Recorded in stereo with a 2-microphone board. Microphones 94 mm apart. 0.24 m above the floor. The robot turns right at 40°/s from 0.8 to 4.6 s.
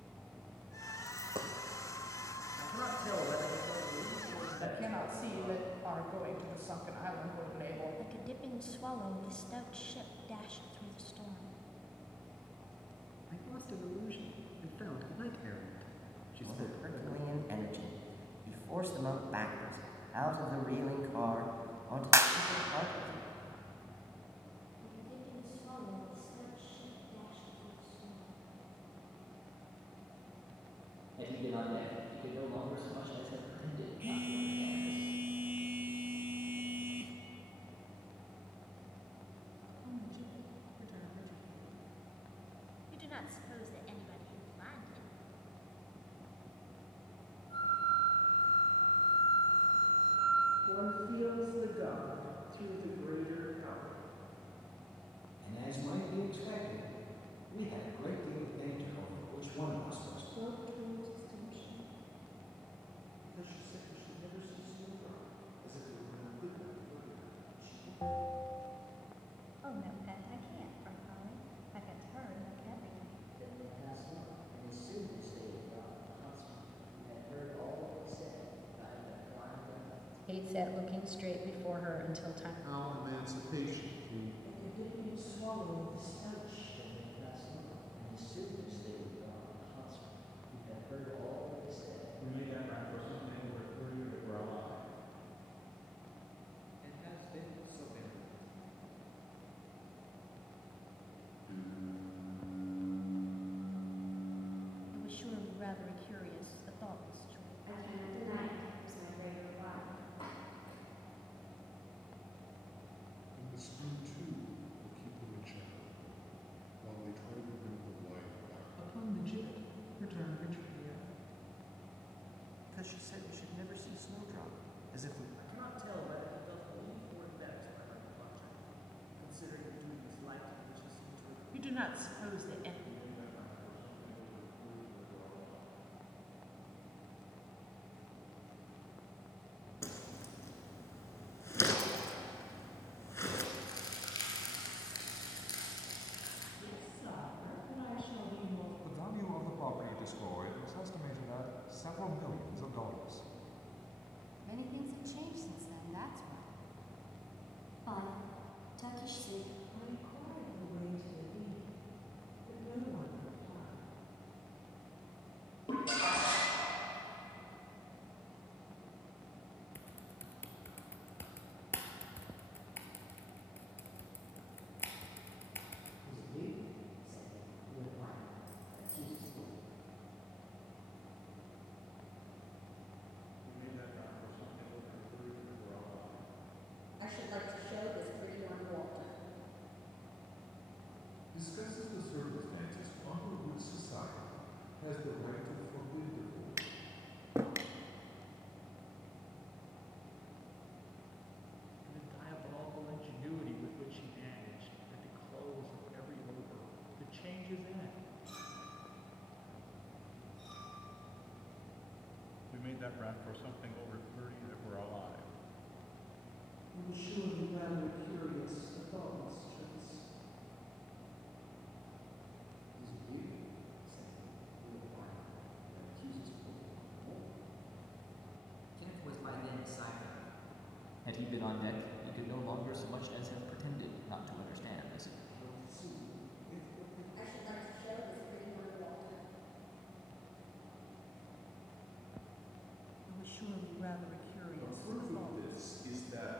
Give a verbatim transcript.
cannot tell whether that cannot see that are going to the sunken island or the naval. Like a dipping swallow, the stout ship dashed through the storm. I lost an illusion and found a night errant. She spoke Herculean energy. He forced the monk backwards, out of the reeling car, onto the second part of it. Like a dipping swallow, the stout ship dashed through the storm. As he did on deck, he could no longer so much as have pretended not to understand this. You do not suppose that anybody has landed? One feels the God through the greater power. And as might be expected, we had a great deal of danger over which one of us was. Oh no, Pet, I can't, Front Holly. I've got to hurry like everything. Then we passed on, and as soon as they had brought the huntsman, who had heard all that was said, I had climbed up. Kate sat looking straight before her until time. Our emancipation, Kate. Like a dipping swallow the stout ship they passed on, and as soon as they had brought the huntsman, who had heard all that was said. We made that right for something we're through that we're alive. It has been so very. It was surely rather a curious, a thoughtless choice. I cannot deny it was my great reply. In the spring, too, the keeper would chat, while they tried to bring the light back. Upon the gibbet, returned Richard Pierre. Because she said we should never see Snowdrop, as if we... I cannot tell whether he felt only for the best by my departure, considering the duties light which he seemed to... You do not suppose that any... The value of the property destroyed is estimated at several millions of dollars. Many things have changed since then, that's why. Fine, Turkish sea. I inquired the way to the lead, but no one replied. I should like to show this pretty young Walter. Discusses the circumstances under which society has the right to forbid divorce. And the diabolical ingenuity with which he managed, at the close of every order, to change his end. We made that run for something over thirty that were alive. It was surely rather curious, the thoughtless choice. Is it you, said he, who replied, that accuses people of war? Kenneth was by then silent. Had he been on deck, he could no longer so much as have pretended not to understand this. I should like to show this pretty young Walter. It was surely rather a curious thought. This is that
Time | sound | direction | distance
1.1 | a dropped coin | 75° right (ahead or behind) | 2 m
2.6 | a man speaking | straight ahead | 3 m
4.6 | a woman speaking | 25° right (ahead or behind) | 1.3 m
8.0 | a woman speaking | 10° left (ahead or behind) | 1.1 m
13.3 | a man speaking | 20° left (ahead or behind) | 2 m
16.4 | a man speaking | 25° right (ahead or behind) | 1.7 m
22.1 | a clap | 35° right (ahead or behind) | 1.0 m
24.8 | a woman speaking | 25° left (ahead or behind) | 3.5 m
31.2 | a man speaking | 50° right (ahead or behind) | 5.5 m
34.0 | a phone buzzing | 25° right (ahead or behind) | 1.2 m
39.7 | a woman speaking | 45° right (ahead or behind) | 1.8 m
42.9 | a woman speaking | 10° left (ahead or behind) | 1.1 m
47.5 | a flute | 80° left | 6 m
50.7 | a woman speaking | 50° right (ahead or behind) | 4 m
55.4 | a man speaking | 60° left (ahead or behind) | 5.5 m
60.3 | a woman speaking | 70° right (ahead or behind) | 4.5 m
63.2 | a man speaking | 25° right (ahead or behind) | 6.5 m
68.0 | a bell | 35° left (ahead or behind) | 0.8 m
69.6 | a woman speaking | 15° right (ahead or behind) | 1.2 m
73.4 | a man speaking | 30° right (ahead or behind) | 4.5 m
80.3 | a woman speaking | 10° right (ahead or behind) | 1.3 m
82.6 | a man speaking | 40° right (ahead or behind) | 2.5 m
84.4 | a woman speaking | 65° left (ahead or behind) | 7 m
86.8 | a man speaking | 5° right (ahead or behind) | 4 m
92.2 | a man speaking | 70° left (ahead or behind) | 5.5 m
96.8 | a man speaking | 20° left (ahead or behind) | 3.5 m
101.5 | singing | 45° left (ahead or behind) | 5.5 m
104.9 | a woman speaking | 15° left (ahead or behind) | 1.2 m
107.7 | a woman speaking | 50° right (ahead or behind) | 5.5 m
110.2 | a pop | 70° left (ahead or behind) | 7.5 m
113.4 | a man speaking | centre (ahead or behind) | 4 m
118.8 | a woman speaking | 10° left (ahead or behind) | 1.9 m
122.7 | a man speaking | 30° right (ahead or behind) | 1.4 m
125.4 | a man speaking | 55° right (ahead or behind) | 3 m
131.5 | a woman speaking | 15° right (ahead or behind) | 1.5 m
132.8 | a man speaking | 55° left (ahead or behind) | 4.5 m
139.8 | a whoosh | 30° left (ahead or behind) | 1.6 m
143.5 | a crack | 45° left (ahead or behind) | 2.5 m
146.6 | a woman speaking | 65° left (ahead or behind) | 4 m
148.8 | a man speaking | 45° left (ahead or behind) | 1.6 m
154.4 | a woman speaking | 40° right (ahead or behind) | 1.5 m
157.9 | a woman speaking | 50° left (ahead or behind) | 2 m
159.7 | a woman speaking | 60° left (ahead or behind) | 7 m
165.7 | crumpling | 65° left (ahead or behind) | 6 m
169.8 | typing on a keyboard | 25° left (ahead or behind) | 1.2 m
176.1 | a man speaking | 25° left (ahead or behind) | 4 m
178.5 | keys jangling | 30° left (ahead or behind) | 2.5 m
183.5 | a man speaking | 35° left (ahead or behind) | 4 m
187.0 | a woman speaking | 65° right (ahead or behind) | 5 m
191.3 | a man speaking | 60° left (ahead or behind) | 3.5 m
196.6 | tapping | 35° right (ahead or behind) | 0.9 m
201.8 | a man speaking | 10° left (ahead or behind) | 2.5 m
208.2 | a clink | 5° left (ahead or behind) | 5 m
212.5 | a man speaking | 20° left (ahead or behind) | 1.1 m
216.7 | a woman speaking | 30° left (ahead or behind) | 6 m
222.8 | a man speaking | 55° right (ahead or behind) | 5 m
228.8 | a man speaking | 55° left (ahead or behind) | 3.5 m
231.1 | a man speaking | 45° left (ahead or behind) | 1.6 m
235.2 | a man speaking | 35° left (ahead or behind) | 5.5 m
237.2 | a woman speaking | 55° left (ahead or behind) | 6 m
243.1 | a woman speaking | 25° left (ahead or behind) | 1.2 m
244.6 | a man speaking | 40° right (ahead or behind) | 4 m